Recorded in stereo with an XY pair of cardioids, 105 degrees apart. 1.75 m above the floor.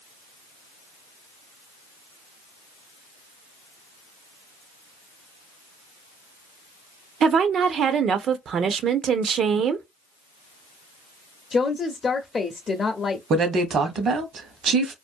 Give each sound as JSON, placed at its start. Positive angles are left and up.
{"t": 7.2, "sound": "a woman speaking", "azimuth_deg": -55, "distance_m": 0.6}
{"t": 11.5, "sound": "a woman speaking", "azimuth_deg": 35, "distance_m": 0.6}
{"t": 13.3, "sound": "a woman speaking", "azimuth_deg": -60, "distance_m": 1.0}